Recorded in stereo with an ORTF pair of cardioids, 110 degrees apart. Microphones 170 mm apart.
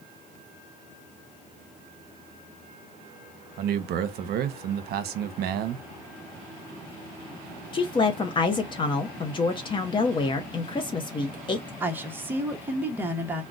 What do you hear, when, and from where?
3.6 s a man speaking: 70° right, 0.8 m
7.7 s a woman speaking: 30° left, 0.7 m
11.8 s a woman speaking: 10° right, 0.9 m